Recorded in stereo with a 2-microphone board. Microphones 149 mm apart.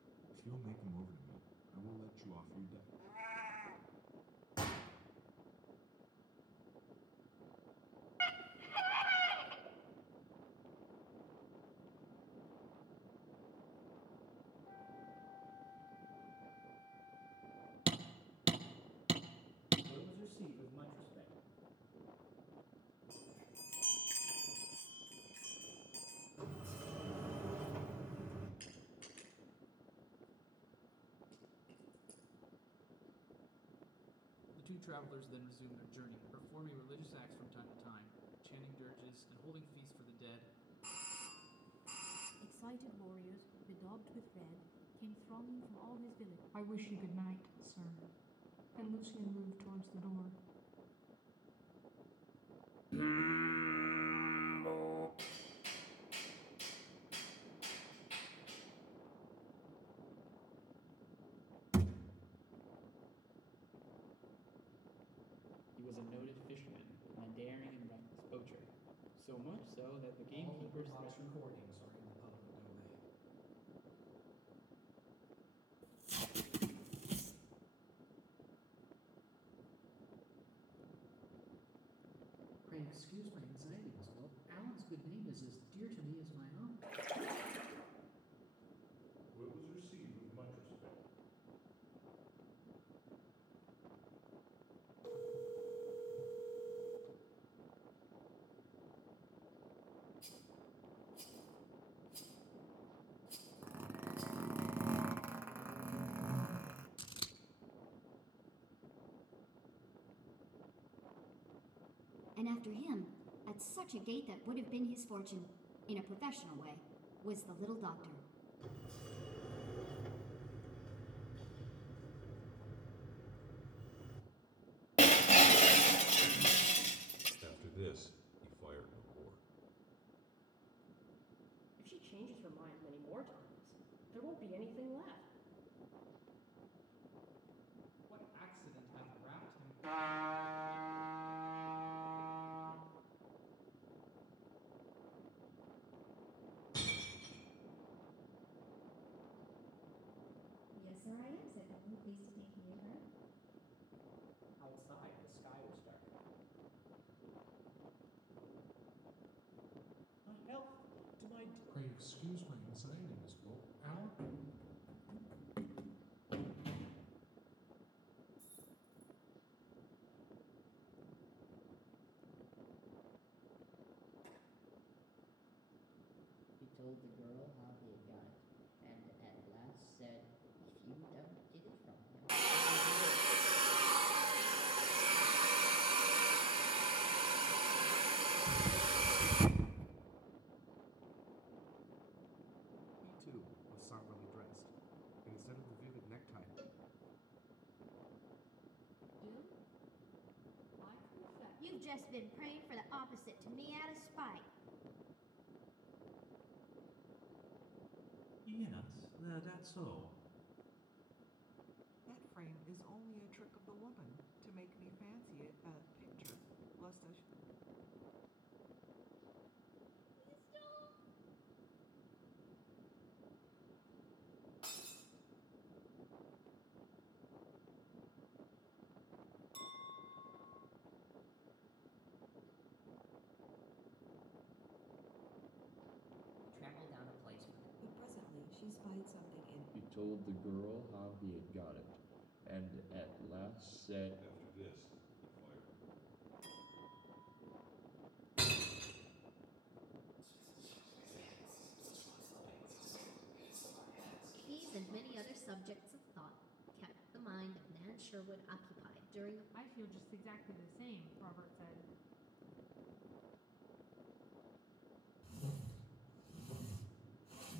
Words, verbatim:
If you don't make him over to me, I won't let you off your deck. With much respect. The two travelers then resumed their journey, performing religious acts from time to time, chanting dirges and holding feasts for the dead. Excited warriors, bedaubed with red, came thronging from all his village. I wish you good night, sir. And Lucian moved towards the door. He was a noted fisherman, a daring and reckless poacher, so much so that the gamekeepers threatened recordings are in the public domain. Pray excuse my anxiety, Miss Will. Alan's good name is as dear to me as my own. Will was received with much respect. And after him, at such a gait that would have been his fortune, in a professional way, was the little doctor. After this, he fired no more. If she changes her mind many more times, there won't be anything left. What accident has wrapped him? Yes, sir, I am, said Ellen, pleased to take me in her. Outside, the sky was dark. My health to my... Pray excuse my anxiety, Miss Will. Alan? He told the girl how he had got it, and at last said, if you don't get it from him... He, too, was somberly dressed, and instead of the vivid necktie... You? I confess... You've just been praying for the opposite to me out of spite. Yes, uh, that's so. That frame is only a trick of the woman to make me fancy it a picture, lest I should... Trampled down a place for them. But presently she spied something in... He told the girl how he had got it, and at last said... After this, he fired. These and many other subjects of thought kept the mind of Nan Sherwood occupied during the... I feel just exactly the same, Robert said.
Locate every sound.
0.3 s a man speaking: 30° right (ahead or behind), 1.1 m
3.0 s a cat meowing: 70° right (ahead or behind), 0.9 m
4.6 s a gunshot: 30° left (ahead or behind), 1.6 m
8.2 s a scream: 15° left (ahead or behind), 1.7 m
9.7 s a pop: 20° right (ahead or behind), 1.7 m
14.7 s a flute: 25° left (ahead or behind), 3 m
17.9 s hammering: 50° right (ahead or behind), 0.9 m
19.9 s a man speaking: 15° left (ahead or behind), 6.5 m
23.1 s a chime: 15° left (ahead or behind), 2.5 m
26.4 s a sliding door: 15° right (ahead or behind), 2.5 m
28.6 s crushing: 75° left (ahead or behind), 5.5 m
34.6 s a man speaking: 35° left (ahead or behind), 1.2 m
40.8 s a doorbell: 15° right (ahead or behind), 1.7 m
42.4 s a woman speaking: 20° left (ahead or behind), 1.2 m
46.5 s a woman speaking: 15° right (ahead or behind), 1.1 m
52.9 s singing: 35° left (ahead or behind), 0.8 m
55.2 s hammering: 50° left (ahead or behind), 6.5 m
61.7 s a thud: 20° right (ahead or behind), 0.7 m
65.8 s a man speaking: 60° left (ahead or behind), 3 m
70.3 s a man speaking: 30° left (ahead or behind), 6 m
75.8 s tape being pulled: 55° right (ahead or behind), 1.2 m
82.7 s a man speaking: 30° right (ahead or behind), 2 m
86.8 s a splash: 10° left (ahead or behind), 3 m
89.3 s a man speaking: 5° right (ahead or behind), 9.5 m
95.0 s a phone ringing: 20° left (ahead or behind), 3 m
100.2 s a rattle: 70° left (ahead or behind), 7.5 m
103.6 s a zipper: 15° right (ahead or behind), 0.7 m
107.0 s scissors: 35° left (ahead or behind), 0.5 m
112.4 s a woman speaking: 45° right (ahead or behind), 1.4 m
118.6 s a sliding door: 5° left (ahead or behind), 1.1 m
125.0 s breaking glass: 60° left (ahead or behind), 1.7 m
127.4 s a man speaking: 35° right (ahead or behind), 2 m
131.8 s a woman speaking: 20° right (ahead or behind), 3 m
138.1 s a man speaking: 45° left (ahead or behind), 5.5 m
139.8 s a trumpet: 15° right (ahead or behind), 3.5 m
146.7 s breaking glass: 30° left (ahead or behind), 8.5 m
150.7 s a woman speaking: 35° left (ahead or behind), 3 m
154.6 s a man speaking: 40° left (ahead or behind), 7 m
160.3 s a woman speaking: 65° left (ahead or behind), 3 m
161.7 s a man speaking: 35° left (ahead or behind), 5 m
164.2 s running footsteps: 15° right (ahead or behind), 0.8 m; by 167.1 s 45° left (ahead or behind), 1.9 m
168.4 s keys jangling: 25° left (ahead or behind), 3 m
174.2 s boiling: 45° left (ahead or behind), 8.5 m
176.6 s a man speaking: 15° left (ahead or behind), 4.5 m
182.3 s a hair dryer: 45° right (ahead or behind), 0.6 m
188.5 s breathing: 10° right (ahead or behind), 0.5 m
193.0 s a man speaking: 20° left (ahead or behind), 1.2 m
196.6 s a cowbell: 45° right (ahead or behind), 1.2 m
199.2 s a woman speaking: 50° left (ahead or behind), 6.5 m
201.6 s a woman speaking: 25° right (ahead or behind), 1.1 m
208.4 s a man speaking: 30° left (ahead or behind), 2.5 m
212.1 s a woman speaking: 10° left (ahead or behind), 1.2 m
216.2 s a camera shutter: 65° right (ahead or behind), 1.4 m
220.2 s crying: 55° left (ahead or behind), 1.3 m
224.6 s breaking glass: 40° left (ahead or behind), 4 m
229.5 s a clink: 40° left (ahead or behind), 3.5 m
236.4 s a man speaking: 20° right (ahead or behind), 6 m
237.8 s a woman speaking: 45° left (ahead or behind), 2.5 m
239.7 s a man speaking: 35° right (ahead or behind), 1.4 m
244.2 s a man speaking: 15° right (ahead or behind), 4 m
246.4 s a clink: 70° left (ahead or behind), 8 m
248.4 s breaking glass: 10° right (ahead or behind), 5 m
250.2 s whispering: 35° left (ahead or behind), 4 m
254.5 s a woman speaking: 20° right (ahead or behind), 2 m
259.5 s a woman speaking: 30° left (ahead or behind), 1.4 m
265.2 s a whoosh: 45° left (ahead or behind), 1.8 m